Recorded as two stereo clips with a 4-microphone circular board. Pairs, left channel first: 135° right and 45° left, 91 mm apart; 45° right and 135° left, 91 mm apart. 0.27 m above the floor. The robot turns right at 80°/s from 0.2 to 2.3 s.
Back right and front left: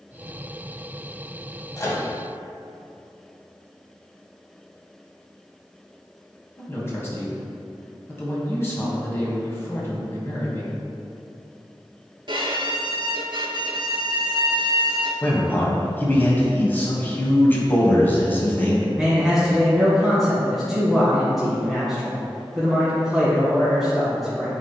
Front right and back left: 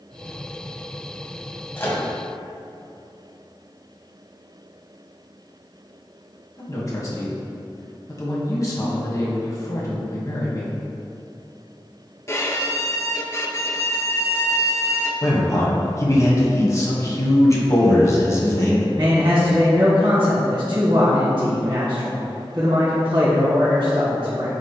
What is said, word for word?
"I no trust you. But the one you saw on the day when you fraudulently married me." Whereupon he began to eat some huge boulders as he think. Man has today no concept of his too wide and deep and abstract, for the mind of Plato or Aristotle to grasp.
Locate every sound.
1.8 s a microwave: 105° right, 1.5 m; by 2.0 s 80° right, 1.5 m
6.6 s a man speaking: 85° right, 1.9 m
12.3 s a violin: 15° left, 0.7 m
15.2 s a man speaking: 80° right, 1.3 m
18.9 s a man speaking: 135° left, 1.9 m